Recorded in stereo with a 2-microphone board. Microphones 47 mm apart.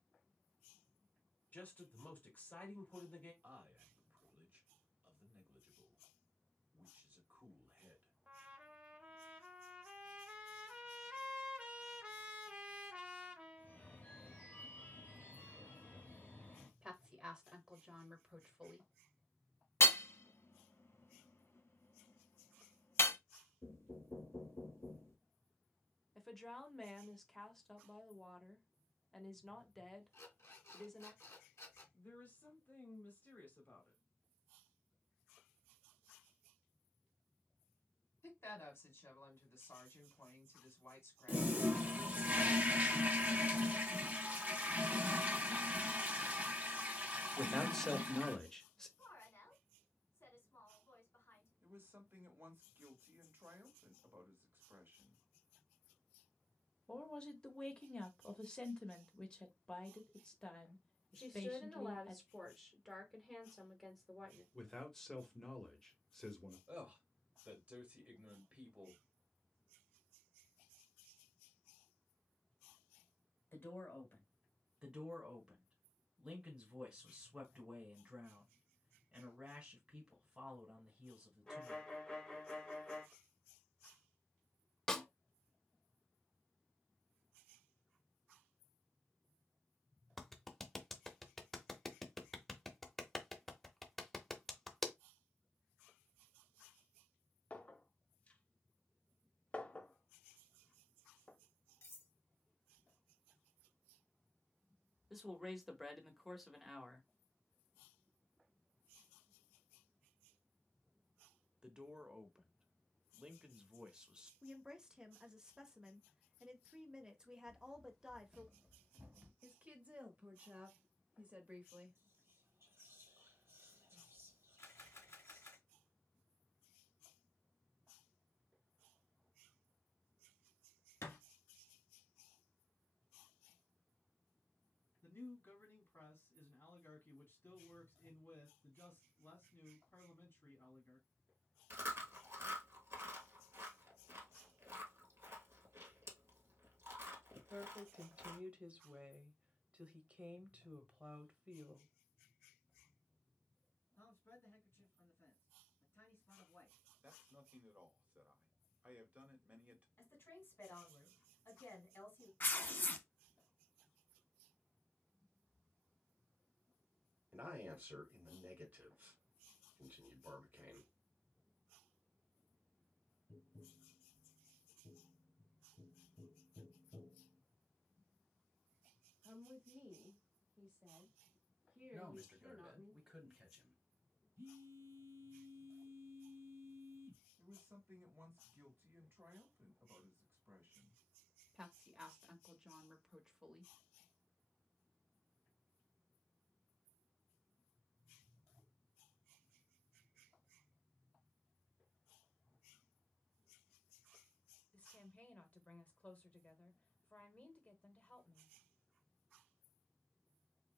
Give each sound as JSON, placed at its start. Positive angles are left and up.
{"t": 1.5, "sound": "a man speaking", "side_deg": 35, "distance_m": 1.9}
{"t": 3.4, "sound": "a man speaking", "side_deg": -40, "distance_m": 1.8}
{"t": 8.3, "sound": "a trumpet", "side_deg": -25, "distance_m": 0.9}
{"t": 13.6, "sound": "a phone ringing", "side_deg": 35, "distance_m": 1.0}
{"t": 16.8, "sound": "a woman speaking", "side_deg": -20, "distance_m": 1.3}
{"t": 19.8, "sound": "hammering", "side_deg": 60, "distance_m": 0.5}
{"t": 23.6, "sound": "knocking", "side_deg": 70, "distance_m": 2.5}
{"t": 26.1, "sound": "a woman speaking", "side_deg": 5, "distance_m": 0.8}
{"t": 30.1, "sound": "an alarm clock", "side_deg": 80, "distance_m": 2.5}
{"t": 31.9, "sound": "a woman speaking", "side_deg": 45, "distance_m": 1.9}
{"t": 38.2, "sound": "a woman speaking", "side_deg": 60, "distance_m": 2.0}
{"t": 41.3, "sound": "a toilet flushing", "side_deg": -35, "distance_m": 0.8}
{"t": 47.4, "sound": "a man speaking", "side_deg": 10, "distance_m": 0.8}
{"t": 49.0, "sound": "a woman speaking", "side_deg": 65, "distance_m": 2.5}
{"t": 51.6, "sound": "a woman speaking", "side_deg": -55, "distance_m": 1.6}
{"t": 56.9, "sound": "a woman speaking", "side_deg": 20, "distance_m": 1.0}
{"t": 61.1, "sound": "a woman speaking", "side_deg": 0, "distance_m": 1.1}
{"t": 64.5, "sound": "a man speaking", "side_deg": 10, "distance_m": 1.0}
{"t": 66.7, "sound": "a man speaking", "side_deg": -30, "distance_m": 1.7}
{"t": 73.5, "sound": "a man speaking", "side_deg": 55, "distance_m": 2.0}
{"t": 74.8, "sound": "a man speaking", "side_deg": -20, "distance_m": 1.6}
{"t": 81.5, "sound": "a violin", "side_deg": 20, "distance_m": 1.3}
{"t": 84.9, "sound": "a snare drum", "side_deg": 15, "distance_m": 0.6}
{"t": 90.2, "sound": "a clap", "side_deg": 5, "distance_m": 0.8}
{"t": 97.5, "sound": "a clink", "side_deg": 30, "distance_m": 0.7}
{"t": 101.8, "sound": "cutlery clinking", "side_deg": 70, "distance_m": 1.3}
{"t": 105.1, "sound": "a man speaking", "side_deg": -5, "distance_m": 1.0}
{"t": 111.6, "sound": "a man speaking", "side_deg": -20, "distance_m": 0.8}
{"t": 114.4, "sound": "a woman speaking", "side_deg": -15, "distance_m": 1.0}
{"t": 117.5, "sound": "running footsteps", "side_deg": 30, "distance_m": 0.7}
{"t": 119.4, "sound": "a woman speaking", "side_deg": -30, "distance_m": 1.0}
{"t": 122.0, "sound": "whispering", "side_deg": -65, "distance_m": 2.0}
{"t": 124.6, "sound": "a camera shutter", "side_deg": 75, "distance_m": 2.0}
{"t": 131.0, "sound": "a thud", "side_deg": 70, "distance_m": 1.2}
{"t": 135.0, "sound": "a man speaking", "side_deg": 55, "distance_m": 3.0}
{"t": 141.7, "sound": "chewing", "side_deg": -65, "distance_m": 1.3}
{"t": 147.5, "sound": "a woman speaking", "side_deg": -30, "distance_m": 1.1}
{"t": 154.0, "sound": "a man speaking", "side_deg": 55, "distance_m": 2.5}
{"t": 157.0, "sound": "a man speaking", "side_deg": -35, "distance_m": 1.2}
{"t": 160.0, "sound": "a woman speaking", "side_deg": 55, "distance_m": 3.0}
{"t": 162.4, "sound": "tearing paper", "side_deg": 45, "distance_m": 0.6}
{"t": 167.3, "sound": "a man speaking", "side_deg": -40, "distance_m": 1.2}
{"t": 173.3, "sound": "tapping", "side_deg": 50, "distance_m": 1.9}
{"t": 179.2, "sound": "a woman speaking", "side_deg": -25, "distance_m": 1.3}
{"t": 181.9, "sound": "a man speaking", "side_deg": -10, "distance_m": 1.5}
{"t": 184.4, "sound": "a phone buzzing", "side_deg": -75, "distance_m": 1.0}
{"t": 187.4, "sound": "a woman speaking", "side_deg": -50, "distance_m": 2.0}
{"t": 191.5, "sound": "a woman speaking", "side_deg": -15, "distance_m": 0.9}
{"t": 204.7, "sound": "a woman speaking", "side_deg": 30, "distance_m": 1.1}